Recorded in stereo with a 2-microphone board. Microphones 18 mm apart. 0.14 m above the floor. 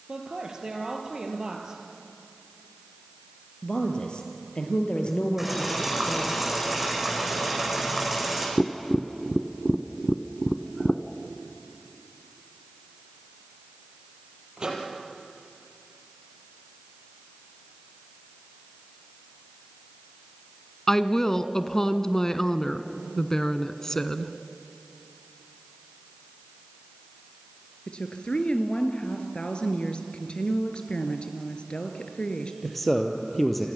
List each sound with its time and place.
0.1 s a man speaking: 35° right (ahead or behind), 4 m
3.6 s a woman speaking: 50° left (ahead or behind), 4 m
5.4 s boiling: 10° right (ahead or behind), 9 m
8.6 s tapping: 20° left (ahead or behind), 1.1 m
14.6 s a microwave: 45° right (ahead or behind), 4 m
20.9 s a woman speaking: 25° left (ahead or behind), 1.2 m
27.9 s a woman speaking: 55° left (ahead or behind), 2.5 m
32.6 s a man speaking: 5° left (ahead or behind), 3 m